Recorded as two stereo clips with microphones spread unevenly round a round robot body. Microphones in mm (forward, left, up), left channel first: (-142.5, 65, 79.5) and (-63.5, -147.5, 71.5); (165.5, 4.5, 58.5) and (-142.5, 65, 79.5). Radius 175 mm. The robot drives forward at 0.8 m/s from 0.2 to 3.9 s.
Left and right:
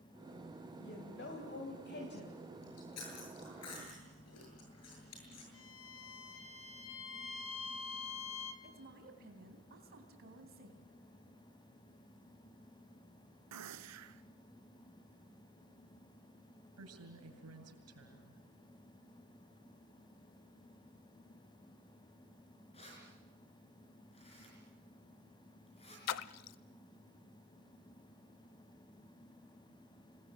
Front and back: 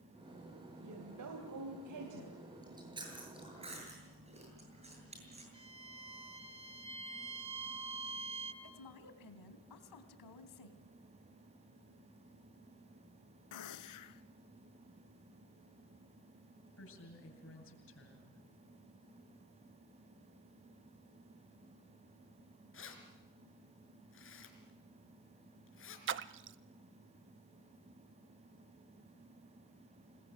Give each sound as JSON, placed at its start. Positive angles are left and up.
{"t": 0.8, "sound": "a woman speaking", "azimuth_deg": 135, "distance_m": 3.0}
{"t": 2.6, "sound": "chewing", "azimuth_deg": 90, "distance_m": 8.0}
{"t": 5.5, "sound": "a violin", "azimuth_deg": 95, "distance_m": 2.5}
{"t": 8.6, "sound": "a woman speaking", "azimuth_deg": -15, "distance_m": 3.0}
{"t": 13.5, "sound": "a gunshot", "azimuth_deg": -50, "distance_m": 0.8}
{"t": 16.8, "sound": "a woman speaking", "azimuth_deg": -65, "distance_m": 7.0}
{"t": 22.7, "sound": "keys jangling", "azimuth_deg": 40, "distance_m": 4.5}
{"t": 26.1, "sound": "a splash", "azimuth_deg": 115, "distance_m": 0.6}